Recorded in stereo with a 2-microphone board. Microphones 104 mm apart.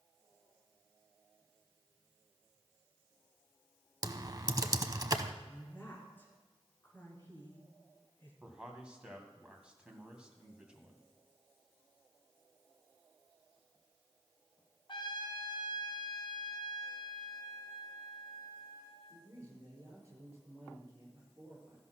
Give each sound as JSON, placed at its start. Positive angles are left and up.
{"t": 4.0, "sound": "typing on a keyboard", "side_deg": -40, "distance_m": 0.7}
{"t": 5.5, "sound": "a woman speaking", "side_deg": 20, "distance_m": 4.0}
{"t": 8.4, "sound": "a man speaking", "side_deg": -10, "distance_m": 1.8}
{"t": 14.9, "sound": "a trumpet", "side_deg": 50, "distance_m": 1.7}
{"t": 19.1, "sound": "a man speaking", "side_deg": -30, "distance_m": 5.5}